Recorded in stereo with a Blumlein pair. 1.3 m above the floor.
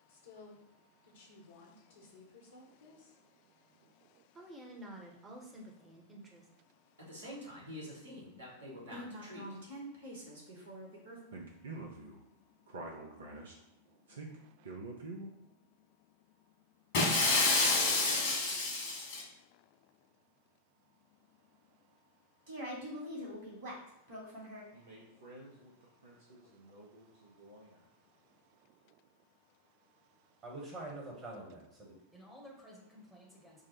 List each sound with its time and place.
0.1 s a woman speaking: 60° left, 1.2 m
4.3 s a woman speaking: 20° right, 0.9 m
7.0 s a man speaking: 70° right, 1.8 m
8.9 s a woman speaking: 65° right, 1.7 m
11.3 s a man speaking: 65° right, 0.6 m
16.9 s breaking glass: 50° left, 1.4 m
22.5 s a woman speaking: 60° right, 2 m
24.7 s a man speaking: 65° right, 0.8 m
30.4 s a man speaking: 30° right, 1.2 m
32.1 s a man speaking: 5° right, 0.9 m